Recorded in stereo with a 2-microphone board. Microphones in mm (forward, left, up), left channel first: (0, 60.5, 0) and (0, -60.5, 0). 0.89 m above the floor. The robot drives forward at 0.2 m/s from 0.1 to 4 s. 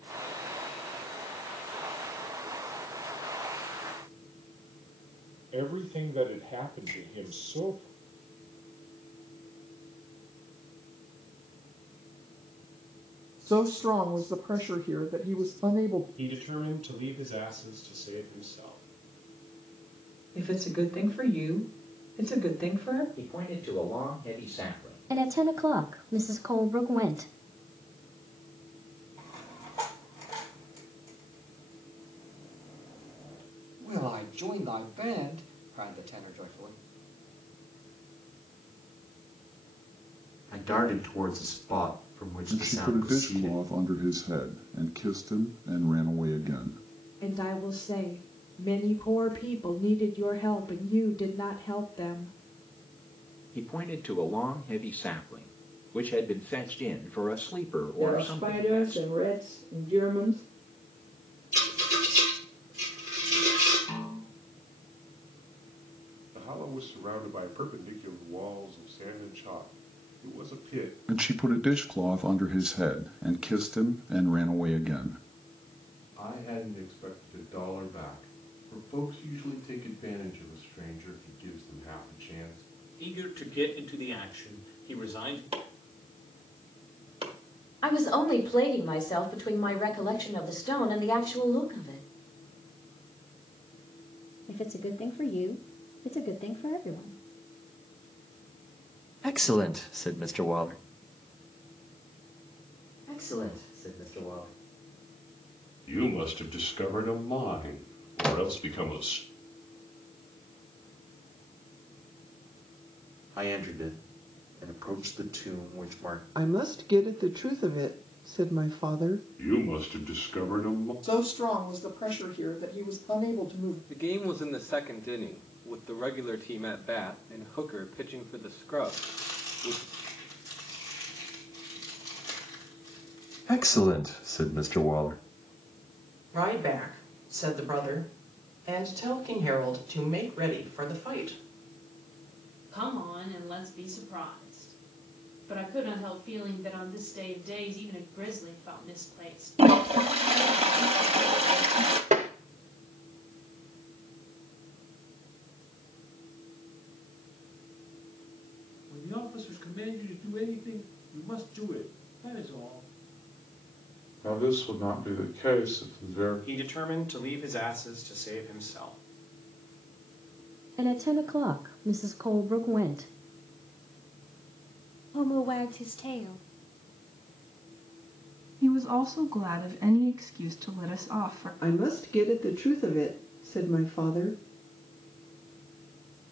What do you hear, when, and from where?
5.5 s a man speaking: 65° right (ahead or behind), 3.5 m
6.9 s a finger snap: 35° right (ahead or behind), 3 m
13.5 s a woman speaking: 30° right (ahead or behind), 0.7 m
16.2 s a man speaking: 65° right (ahead or behind), 4 m
20.4 s a woman speaking: 10° left (ahead or behind), 3 m
23.2 s a man speaking: 20° left (ahead or behind), 2.5 m
25.1 s a woman speaking: 25° right (ahead or behind), 0.6 m
29.2 s a dropped coin: 25° left (ahead or behind), 5 m
33.8 s a man speaking: 60° right (ahead or behind), 1.7 m
40.5 s a man speaking: 30° left (ahead or behind), 3 m
42.5 s a man speaking: 30° right (ahead or behind), 0.7 m
47.2 s a woman speaking: 35° left (ahead or behind), 1.0 m
53.5 s a man speaking: 15° left (ahead or behind), 0.9 m
58.0 s a woman speaking: 65° right (ahead or behind), 1.7 m
61.5 s a rattle: 25° right (ahead or behind), 5.5 m
63.9 s a snare drum: 35° left (ahead or behind), 4.5 m
66.3 s a man speaking: 65° right (ahead or behind), 1.6 m
71.1 s a man speaking: 5° right (ahead or behind), 0.6 m
76.2 s a man speaking: 35° left (ahead or behind), 2 m
83.0 s a man speaking: 30° left (ahead or behind), 2 m
85.5 s chopping: 50° right (ahead or behind), 1.6 m
87.8 s a woman speaking: 35° left (ahead or behind), 2 m
94.5 s a woman speaking: 55° left (ahead or behind), 0.7 m
99.2 s a man speaking: centre (ahead or behind), 0.6 m
103.1 s a man speaking: 25° left (ahead or behind), 2 m
105.9 s a man speaking: 45° left (ahead or behind), 1.8 m
108.2 s a microwave: 5° left (ahead or behind), 0.5 m
113.4 s a man speaking: 25° right (ahead or behind), 1.8 m
116.3 s a woman speaking: 35° right (ahead or behind), 0.7 m
119.4 s a man speaking: 20° left (ahead or behind), 1.6 m
121.0 s a woman speaking: 50° left (ahead or behind), 2 m
123.9 s a man speaking: 20° left (ahead or behind), 1.0 m
128.8 s chopping: 30° left (ahead or behind), 2.5 m
133.5 s a man speaking: 25° left (ahead or behind), 1.0 m
136.3 s a woman speaking: 30° right (ahead or behind), 4 m
142.7 s a woman speaking: 10° right (ahead or behind), 4.5 m
149.6 s a toilet flushing: 60° right (ahead or behind), 0.7 m
152.1 s tapping: 85° right, 0.7 m
158.9 s a man speaking: 35° left (ahead or behind), 3.5 m
164.2 s a man speaking: 20° left (ahead or behind), 2.5 m
166.5 s a man speaking: 20° left (ahead or behind), 2 m
170.8 s a woman speaking: 25° right (ahead or behind), 0.5 m
175.1 s a woman speaking: 45° left (ahead or behind), 1.0 m
178.6 s a woman speaking: 25° right (ahead or behind), 1.0 m
181.6 s a woman speaking: 25° left (ahead or behind), 1.3 m